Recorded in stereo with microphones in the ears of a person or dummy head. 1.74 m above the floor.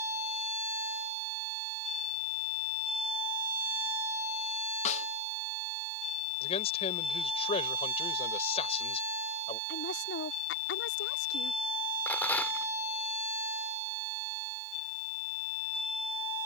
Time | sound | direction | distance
4.8 | a snare drum | 45° left (ahead or behind) | ?
6.4 | a man speaking | 40° left (ahead or behind) | ?
9.7 | a woman speaking | 80° left | ?
12.1 | a rattle | 15° left (ahead or behind) | ?